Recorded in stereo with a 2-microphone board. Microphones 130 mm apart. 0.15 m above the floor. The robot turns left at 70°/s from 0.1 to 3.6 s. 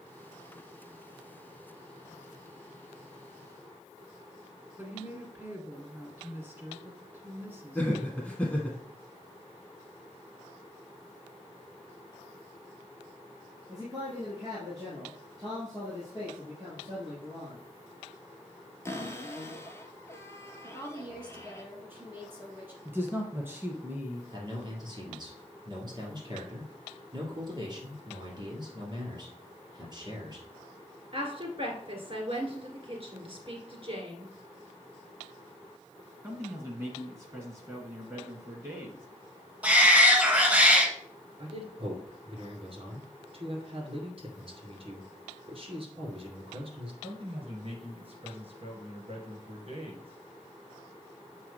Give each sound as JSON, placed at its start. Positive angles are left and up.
{"t": 4.8, "sound": "a woman speaking", "side_deg": -15, "distance_m": 1.6}
{"t": 7.8, "sound": "laughter", "side_deg": 10, "distance_m": 1.1}
{"t": 13.7, "sound": "a man speaking", "side_deg": -25, "distance_m": 2.5}
{"t": 18.9, "sound": "a cupboard door", "side_deg": 20, "distance_m": 0.9}
{"t": 20.6, "sound": "a woman speaking", "side_deg": -15, "distance_m": 3.0}
{"t": 22.9, "sound": "a man speaking", "side_deg": -15, "distance_m": 1.2}
{"t": 24.3, "sound": "a man speaking", "side_deg": -35, "distance_m": 2.5}
{"t": 31.1, "sound": "a woman speaking", "side_deg": -45, "distance_m": 2.0}
{"t": 36.2, "sound": "a man speaking", "side_deg": -20, "distance_m": 1.3}
{"t": 39.6, "sound": "a shout", "side_deg": -10, "distance_m": 1.1}
{"t": 41.4, "sound": "a man speaking", "side_deg": -45, "distance_m": 2.0}
{"t": 47.0, "sound": "a man speaking", "side_deg": -45, "distance_m": 2.5}